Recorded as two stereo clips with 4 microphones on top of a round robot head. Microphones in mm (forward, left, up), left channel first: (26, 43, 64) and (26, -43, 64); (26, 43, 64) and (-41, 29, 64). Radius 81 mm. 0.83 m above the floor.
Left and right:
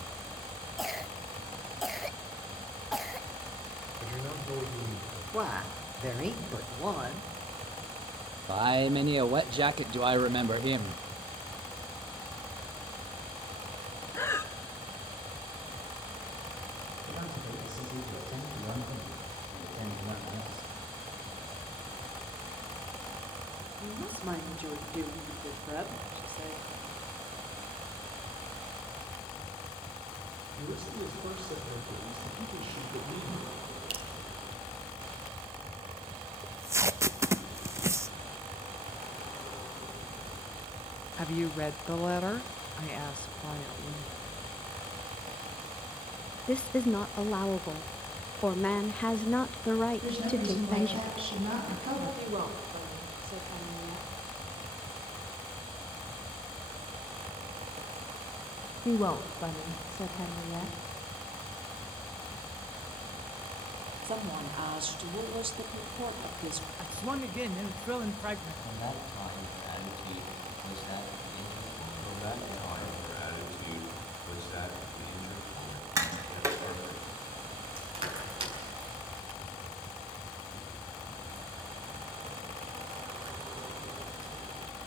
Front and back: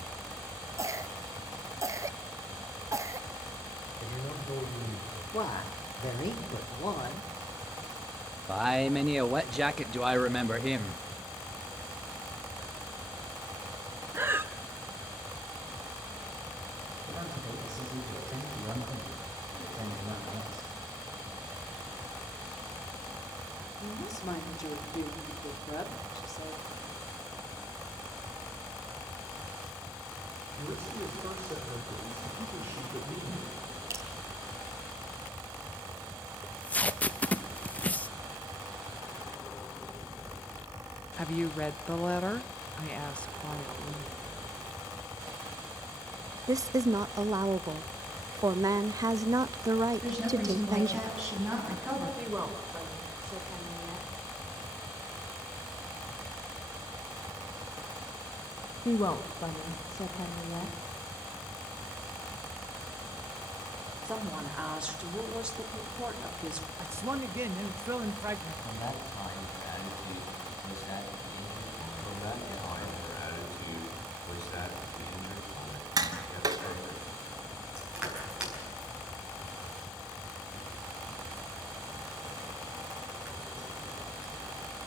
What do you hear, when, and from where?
0.8 s a cough: straight behind, 1.1 m
4.0 s a man speaking: 15° right, 3.5 m
5.3 s a man speaking: 10° right, 2 m
8.5 s a man speaking: 85° right, 0.8 m
14.1 s breathing: 145° left, 0.7 m
17.0 s a man speaking: 100° right, 5.5 m
23.8 s a woman speaking: 20° right, 3 m
30.6 s a man speaking: 105° right, 3.5 m
33.9 s dripping: 115° right, 2.5 m
36.4 s tape being pulled: 50° right, 0.8 m
41.2 s a woman speaking: 45° left, 0.7 m
46.5 s a woman speaking: 165° left, 0.6 m
50.0 s a woman speaking: 85° right, 7.5 m
52.2 s a woman speaking: 90° right, 3 m
58.9 s a woman speaking: 30° left, 1.1 m
64.0 s a woman speaking: 90° right, 2.0 m
66.8 s a man speaking: 155° right, 1.2 m
68.6 s a man speaking: 50° left, 5 m
72.0 s a man speaking: 35° left, 5.5 m
76.0 s tapping: 145° right, 3.5 m
77.8 s crushing: 85° right, 7.5 m